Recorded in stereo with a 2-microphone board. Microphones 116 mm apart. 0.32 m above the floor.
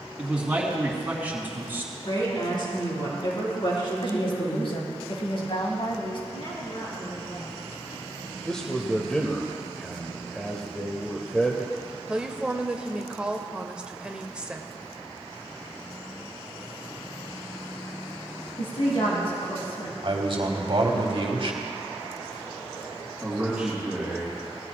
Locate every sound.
0.2 s a man speaking: 10° right (ahead or behind), 3 m; by 1.9 s 20° right (ahead or behind), 2 m
2.0 s a woman speaking: 45° left (ahead or behind), 5 m
4.0 s a woman speaking: 55° left (ahead or behind), 2.5 m
6.3 s a woman speaking: 50° left (ahead or behind), 4 m
8.4 s a man speaking: 5° left (ahead or behind), 1.0 m
12.1 s a woman speaking: 10° right (ahead or behind), 0.8 m
18.6 s a woman speaking: 55° left (ahead or behind), 2.5 m
20.0 s a man speaking: 55° right (ahead or behind), 1.7 m
23.2 s a man speaking: 10° right (ahead or behind), 3.5 m